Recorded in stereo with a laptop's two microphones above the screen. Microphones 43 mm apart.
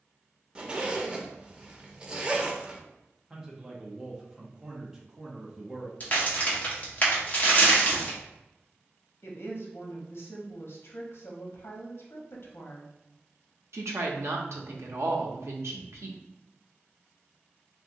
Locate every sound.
0.6 s a zipper: 25° right (ahead or behind), 0.6 m
3.3 s a man speaking: 10° right (ahead or behind), 0.5 m
6.0 s a crack: 35° left (ahead or behind), 0.8 m
9.2 s a woman speaking: 55° left (ahead or behind), 0.8 m
13.7 s a woman speaking: 75° right (ahead or behind), 0.6 m